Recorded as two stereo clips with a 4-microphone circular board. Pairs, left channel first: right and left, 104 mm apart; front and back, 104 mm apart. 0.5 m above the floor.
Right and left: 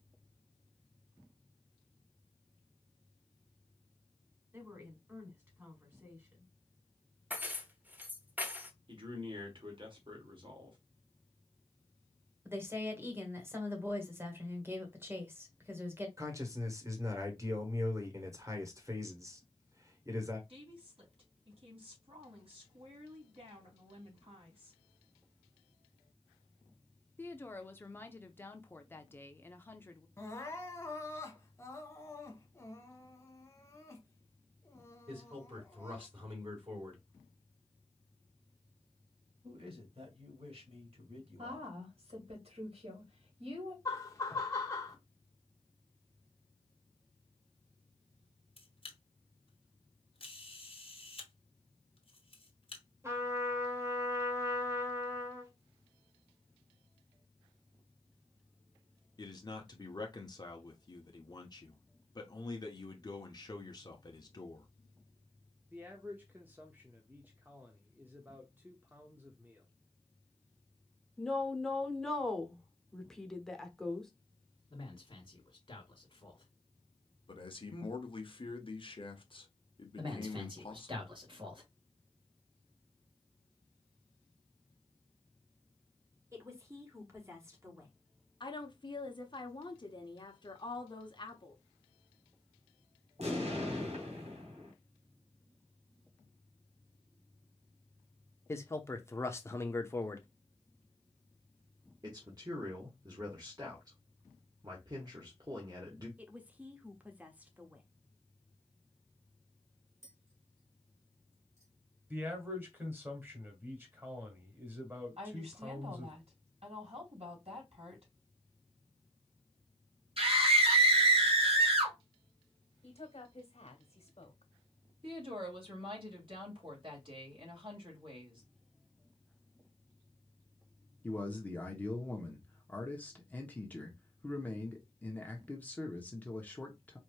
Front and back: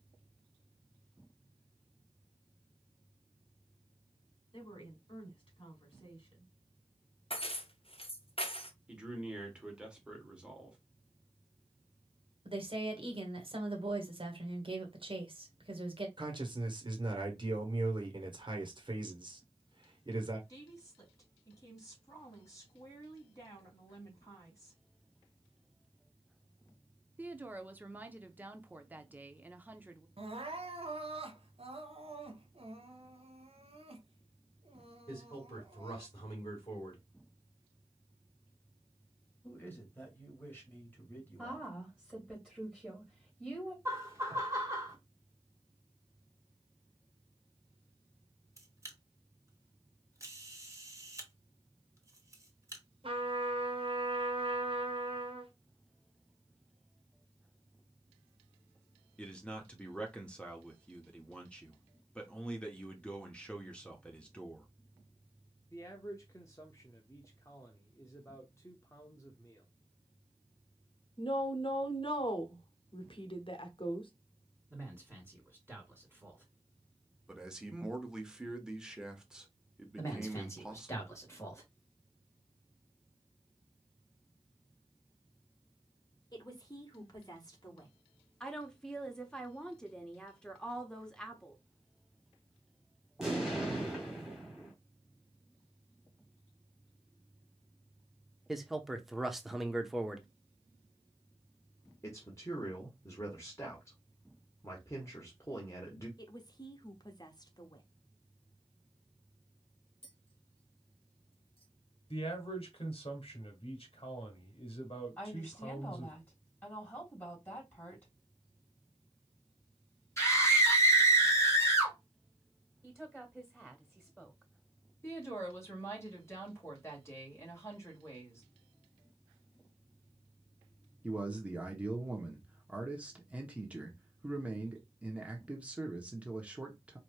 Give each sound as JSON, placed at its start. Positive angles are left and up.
{"t": 4.5, "sound": "a woman speaking", "azimuth_deg": 30, "distance_m": 2.5}
{"t": 7.3, "sound": "keys jangling", "azimuth_deg": 20, "distance_m": 0.7}
{"t": 8.9, "sound": "a man speaking", "azimuth_deg": 100, "distance_m": 1.5}
{"t": 12.4, "sound": "a woman speaking", "azimuth_deg": 155, "distance_m": 1.5}
{"t": 16.2, "sound": "a man speaking", "azimuth_deg": 145, "distance_m": 1.3}
{"t": 20.5, "sound": "a woman speaking", "azimuth_deg": 60, "distance_m": 3.0}
{"t": 27.2, "sound": "a woman speaking", "azimuth_deg": -130, "distance_m": 0.7}
{"t": 30.2, "sound": "crying", "azimuth_deg": -155, "distance_m": 0.8}
{"t": 35.1, "sound": "a man speaking", "azimuth_deg": 50, "distance_m": 3.0}
{"t": 39.4, "sound": "a man speaking", "azimuth_deg": 70, "distance_m": 2.0}
{"t": 41.4, "sound": "a woman speaking", "azimuth_deg": 80, "distance_m": 2.5}
{"t": 43.9, "sound": "laughter", "azimuth_deg": -130, "distance_m": 1.0}
{"t": 48.6, "sound": "a camera shutter", "azimuth_deg": -120, "distance_m": 1.3}
{"t": 53.0, "sound": "a trumpet", "azimuth_deg": 155, "distance_m": 1.3}
{"t": 59.2, "sound": "a man speaking", "azimuth_deg": -75, "distance_m": 0.8}
{"t": 65.7, "sound": "a man speaking", "azimuth_deg": 30, "distance_m": 0.8}
{"t": 71.2, "sound": "a woman speaking", "azimuth_deg": -5, "distance_m": 1.1}
{"t": 74.7, "sound": "a man speaking", "azimuth_deg": -115, "distance_m": 1.8}
{"t": 77.3, "sound": "a man speaking", "azimuth_deg": -95, "distance_m": 1.1}
{"t": 80.0, "sound": "a man speaking", "azimuth_deg": 60, "distance_m": 2.0}
{"t": 86.3, "sound": "a woman speaking", "azimuth_deg": 35, "distance_m": 1.7}
{"t": 88.4, "sound": "a woman speaking", "azimuth_deg": -80, "distance_m": 0.9}
{"t": 93.2, "sound": "an explosion", "azimuth_deg": 95, "distance_m": 2.0}
{"t": 98.5, "sound": "a man speaking", "azimuth_deg": -95, "distance_m": 0.8}
{"t": 102.0, "sound": "a man speaking", "azimuth_deg": 55, "distance_m": 1.2}
{"t": 106.2, "sound": "a woman speaking", "azimuth_deg": 20, "distance_m": 1.0}
{"t": 110.0, "sound": "tapping", "azimuth_deg": 30, "distance_m": 2.0}
{"t": 112.1, "sound": "a man speaking", "azimuth_deg": 20, "distance_m": 1.8}
{"t": 115.2, "sound": "a woman speaking", "azimuth_deg": 75, "distance_m": 3.0}
{"t": 120.2, "sound": "a scream", "azimuth_deg": 65, "distance_m": 2.0}
{"t": 122.8, "sound": "a woman speaking", "azimuth_deg": -95, "distance_m": 1.6}
{"t": 125.0, "sound": "a woman speaking", "azimuth_deg": 60, "distance_m": 2.5}
{"t": 131.0, "sound": "a man speaking", "azimuth_deg": -125, "distance_m": 1.2}